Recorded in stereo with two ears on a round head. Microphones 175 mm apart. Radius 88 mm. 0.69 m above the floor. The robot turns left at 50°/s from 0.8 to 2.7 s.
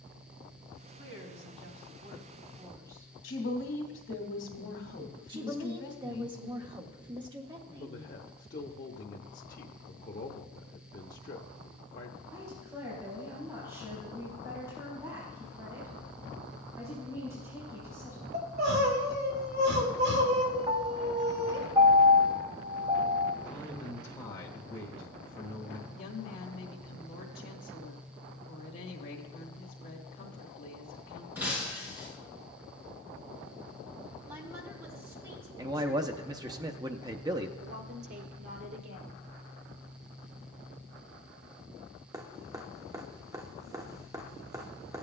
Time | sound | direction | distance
0.9 | a woman speaking | 75° right | 3.5 m
3.2 | a woman speaking | 60° left (ahead or behind) | 1.8 m
5.3 | a woman speaking | 25° right (ahead or behind) | 1.7 m
7.8 | a man speaking | 45° left (ahead or behind) | 0.7 m
12.3 | a woman speaking | 15° right (ahead or behind) | 5.5 m
18.3 | crying | 55° right (ahead or behind) | 2.5 m
20.7 | a piano | 25° right (ahead or behind) | 0.7 m
23.4 | a man speaking | 25° left (ahead or behind) | 1.2 m
25.9 | a woman speaking | 55° left (ahead or behind) | 1.5 m
31.4 | breaking glass | 10° right (ahead or behind) | 5 m
34.3 | a woman speaking | 15° right (ahead or behind) | 2 m
35.6 | a man speaking | 20° right (ahead or behind) | 0.6 m
37.6 | a woman speaking | 60° right (ahead or behind) | 2.5 m
42.1 | dripping | 15° right (ahead or behind) | 0.9 m